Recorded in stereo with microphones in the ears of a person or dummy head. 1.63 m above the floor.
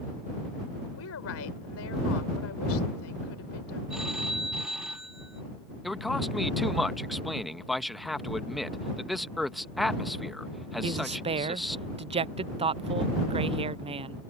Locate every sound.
1.0 s a woman speaking: 85° left
3.9 s a phone ringing: centre (ahead or behind)
5.8 s a man speaking: centre (ahead or behind)
10.8 s a woman speaking: 30° right (ahead or behind)